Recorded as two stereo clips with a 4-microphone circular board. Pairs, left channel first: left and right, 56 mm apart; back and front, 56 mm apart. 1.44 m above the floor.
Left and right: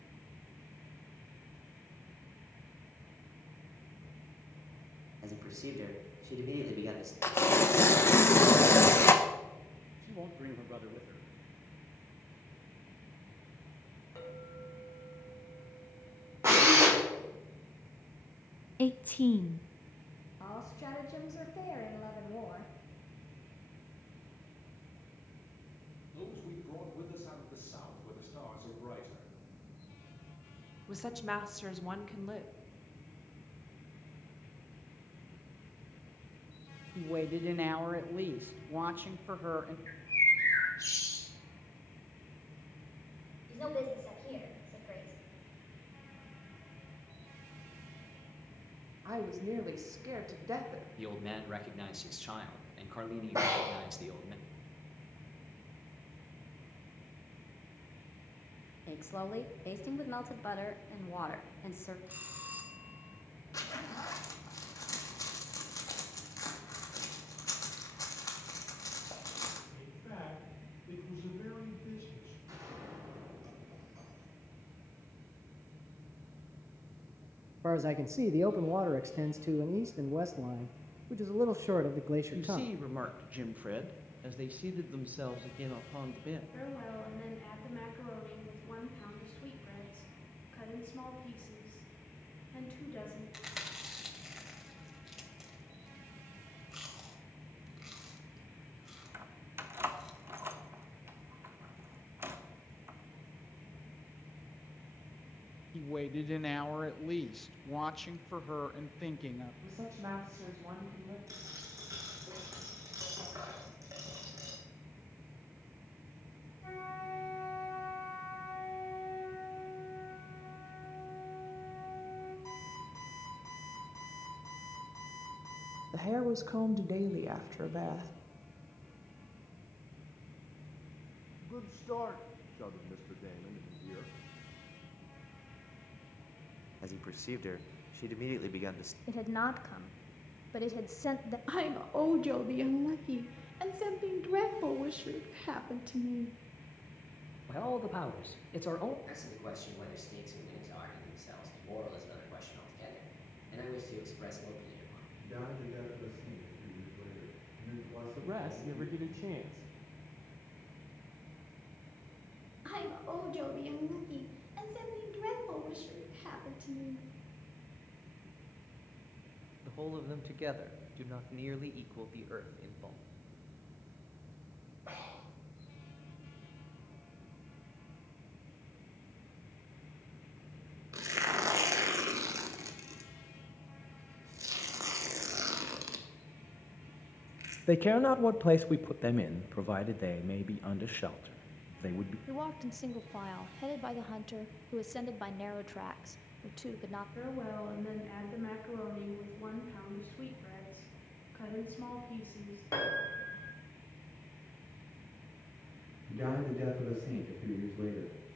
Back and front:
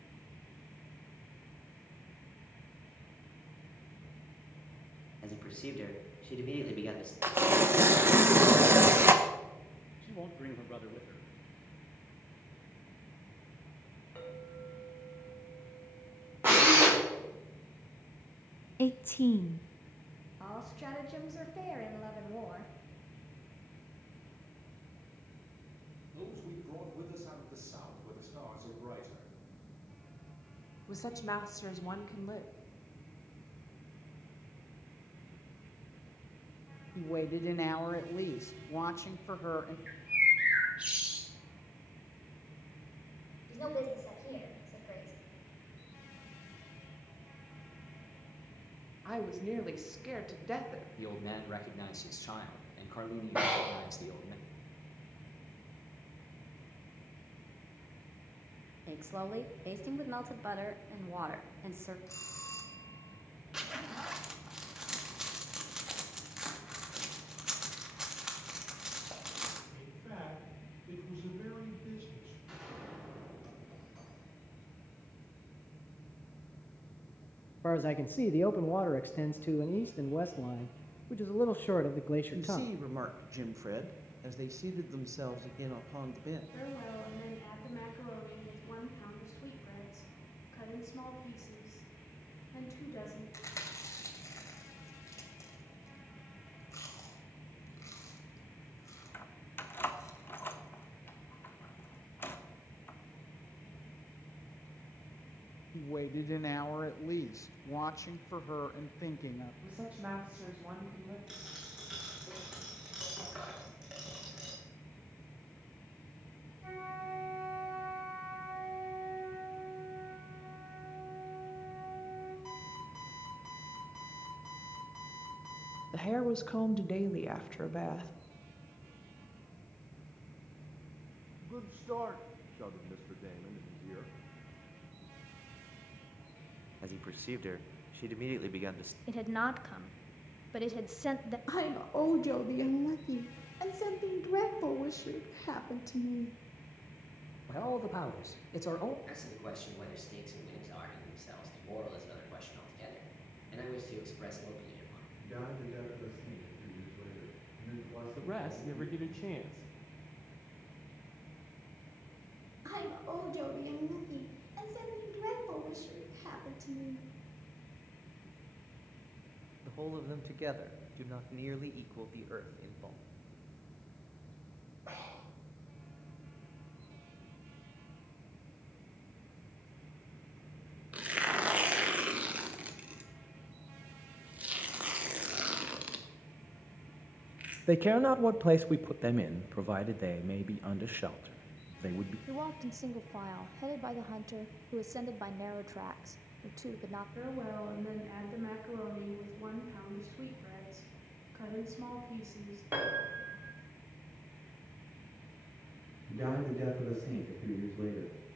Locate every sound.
5.2 s a man speaking: 110° right, 3 m
7.2 s tearing paper: 45° left, 1.0 m
10.0 s a man speaking: 115° right, 1.0 m
14.2 s a clink: 125° left, 4 m
16.4 s a drill: 50° right, 6 m
18.8 s a woman speaking: 140° left, 0.5 m
20.4 s a woman speaking: 90° left, 1.4 m
26.1 s a man speaking: 40° left, 4 m
30.9 s a woman speaking: 175° right, 1.0 m
37.0 s a woman speaking: 145° right, 0.8 m
39.9 s a bird: 70° left, 2.5 m
43.5 s a woman speaking: 150° left, 5 m
49.0 s a woman speaking: 85° right, 2 m
51.0 s a man speaking: 175° right, 1.7 m
53.4 s breathing: 65° right, 3.5 m
58.9 s a woman speaking: 45° left, 1.1 m
62.1 s a bell: 150° right, 1.0 m
63.5 s a zipper: 80° left, 1.9 m
69.7 s a man speaking: 55° left, 4.5 m
72.5 s a gunshot: 75° right, 6 m
77.6 s a man speaking: 125° right, 0.5 m
82.3 s a woman speaking: 25° right, 1.1 m
86.5 s a woman speaking: 150° left, 3.5 m
93.3 s chewing: 175° right, 2 m
99.1 s keys jangling: 130° right, 1.1 m
105.7 s a woman speaking: 175° left, 0.5 m
109.6 s a woman speaking: 65° right, 1.9 m
111.3 s a dropped coin: 75° right, 4.5 m
116.6 s a flute: 55° left, 3 m
122.5 s an alarm clock: 75° left, 6 m
125.9 s a woman speaking: 105° right, 0.9 m
131.4 s a man speaking: 55° left, 0.7 m
136.8 s a man speaking: 55° left, 0.6 m
139.1 s a woman speaking: 85° left, 0.7 m
141.5 s a woman speaking: 160° right, 0.7 m
147.5 s a man speaking: 150° left, 1.2 m
149.1 s a man speaking: 100° left, 4 m
155.2 s a man speaking: 70° right, 6.5 m
158.2 s a man speaking: 100° right, 0.8 m
162.7 s a woman speaking: 25° right, 3 m
169.6 s a man speaking: 40° right, 0.8 m
174.9 s breathing: 40° right, 3 m
180.9 s tearing paper: 65° right, 1.2 m
187.7 s a man speaking: 45° left, 0.6 m
192.3 s a woman speaking: straight ahead, 0.6 m
197.2 s a woman speaking: 30° left, 3 m
202.7 s a piano: 55° left, 3 m
206.1 s a man speaking: 35° right, 7.5 m